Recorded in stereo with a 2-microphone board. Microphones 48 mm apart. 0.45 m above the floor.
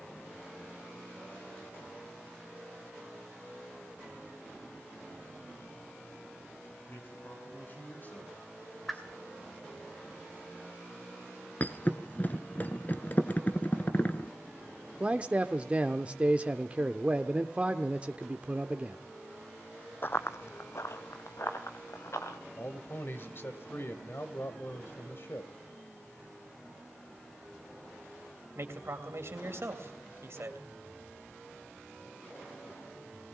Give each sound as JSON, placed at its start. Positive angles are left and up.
{"t": 6.9, "sound": "a man speaking", "side_deg": 45, "distance_m": 5.5}
{"t": 8.9, "sound": "a whoosh", "side_deg": 0, "distance_m": 1.7}
{"t": 11.6, "sound": "a thud", "side_deg": 40, "distance_m": 1.0}
{"t": 15.0, "sound": "a man speaking", "side_deg": -25, "distance_m": 0.8}
{"t": 20.0, "sound": "running footsteps", "side_deg": 45, "distance_m": 0.8}
{"t": 22.6, "sound": "a man speaking", "side_deg": 50, "distance_m": 1.9}
{"t": 28.6, "sound": "a man speaking", "side_deg": -60, "distance_m": 3.0}